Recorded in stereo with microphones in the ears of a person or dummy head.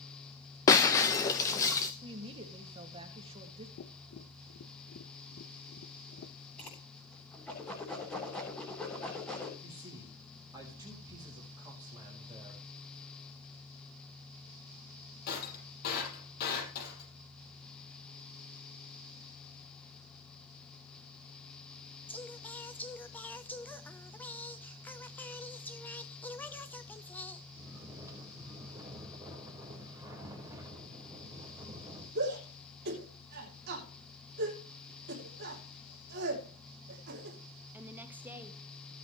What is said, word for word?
We immediately fell back a short distance. You see, I've two pieces of copse land there. Jingle bells, jingle bells, jingle all the way. Oh, what fun it is to ride in a one-horse open sleigh. And the next day,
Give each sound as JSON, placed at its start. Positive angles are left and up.
{"t": 0.7, "sound": "breaking glass", "side_deg": 15, "distance_m": 0.5}
{"t": 2.0, "sound": "a woman speaking", "side_deg": -30, "distance_m": 2.0}
{"t": 3.8, "sound": "tapping", "side_deg": 60, "distance_m": 0.9}
{"t": 6.6, "sound": "a whoosh", "side_deg": 10, "distance_m": 7.0}
{"t": 9.6, "sound": "a man speaking", "side_deg": -15, "distance_m": 5.0}
{"t": 15.3, "sound": "breaking glass", "side_deg": 55, "distance_m": 5.5}
{"t": 22.1, "sound": "singing", "side_deg": 10, "distance_m": 0.9}
{"t": 27.6, "sound": "snoring", "side_deg": -15, "distance_m": 4.5}
{"t": 32.1, "sound": "a shout", "side_deg": -55, "distance_m": 3.0}
{"t": 37.7, "sound": "a woman speaking", "side_deg": -10, "distance_m": 1.2}